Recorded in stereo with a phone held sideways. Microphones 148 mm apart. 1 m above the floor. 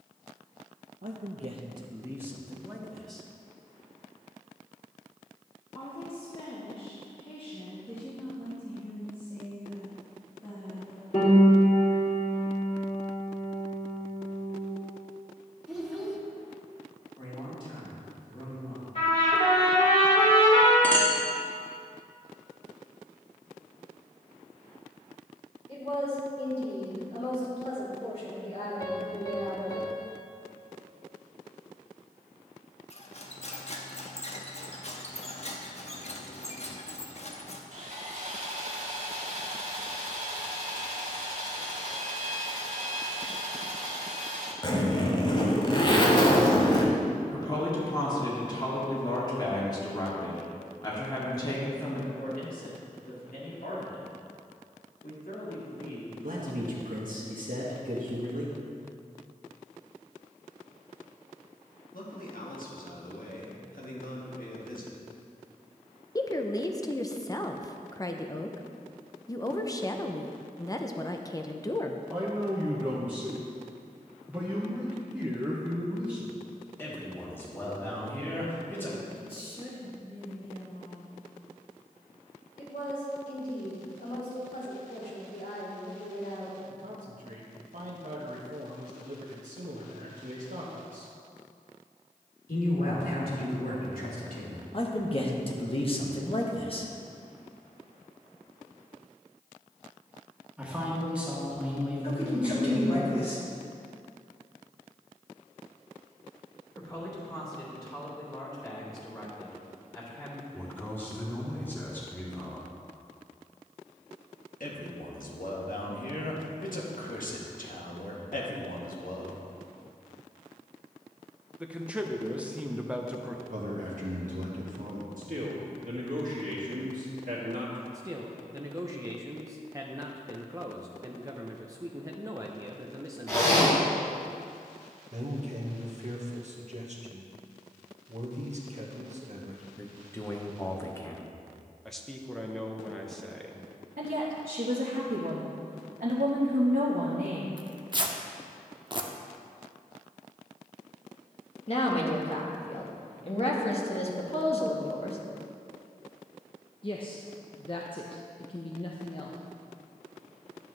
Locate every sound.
1.0 s a man speaking: 65° right (ahead or behind), 0.7 m; by 3.3 s 5° left (ahead or behind), 1.5 m
5.8 s a woman speaking: 40° left (ahead or behind), 1.3 m
7.8 s a woman speaking: 15° left (ahead or behind), 1.9 m
11.1 s a piano: 45° left (ahead or behind), 2 m
15.7 s a child speaking: 5° right (ahead or behind), 1.5 m
17.2 s a man speaking: 35° left (ahead or behind), 3 m
18.9 s a trumpet: 50° left (ahead or behind), 3 m
20.8 s a clink: 10° left (ahead or behind), 1.2 m
25.7 s a woman speaking: 45° left (ahead or behind), 3 m
28.8 s a piano: 25° left (ahead or behind), 1.0 m
32.9 s cutlery clinking: 50° left (ahead or behind), 0.8 m
37.7 s sawing: 55° right (ahead or behind), 1.5 m
44.6 s a zipper: 30° left (ahead or behind), 1.0 m
47.3 s a woman speaking: 30° left (ahead or behind), 2 m
52.1 s a man speaking: 75° left (ahead or behind), 2.5 m
56.2 s a man speaking: 70° right (ahead or behind), 1.4 m
61.9 s a man speaking: 70° left (ahead or behind), 1.7 m
66.2 s a woman speaking: 25° left (ahead or behind), 0.5 m
72.1 s a man speaking: 10° right (ahead or behind), 1.0 m
76.8 s a man speaking: 15° left (ahead or behind), 2.5 m
79.2 s a woman speaking: 40° left (ahead or behind), 3.5 m
82.6 s a woman speaking: 65° left (ahead or behind), 2.5 m
86.7 s a man speaking: 65° right (ahead or behind), 1.1 m
92.5 s a man speaking: 85° left, 2.5 m
94.7 s a man speaking: 40° left (ahead or behind), 1.2 m
100.6 s a man speaking: 10° right (ahead or behind), 1.7 m
102.0 s a man speaking: 50° left (ahead or behind), 3.5 m
106.8 s a woman speaking: 25° left (ahead or behind), 3 m
110.5 s a man speaking: 15° left (ahead or behind), 2.5 m
114.6 s a man speaking: 70° left (ahead or behind), 1.5 m
121.6 s a man speaking: 10° right (ahead or behind), 0.6 m
123.5 s a man speaking: 60° right (ahead or behind), 1.1 m
125.2 s a man speaking: 65° right (ahead or behind), 1.6 m
127.9 s a man speaking: 20° right (ahead or behind), 0.6 m
133.3 s a zipper: 20° left (ahead or behind), 3.5 m
135.1 s a man speaking: 50° right (ahead or behind), 1.1 m
139.8 s a man speaking: 20° left (ahead or behind), 0.9 m
141.8 s a man speaking: 5° left (ahead or behind), 0.7 m
144.0 s a woman speaking: 75° right (ahead or behind), 1.0 m
147.6 s tearing paper: 30° right (ahead or behind), 0.6 m
151.7 s a woman speaking: 45° left (ahead or behind), 1.1 m
156.8 s a woman speaking: 35° left (ahead or behind), 0.6 m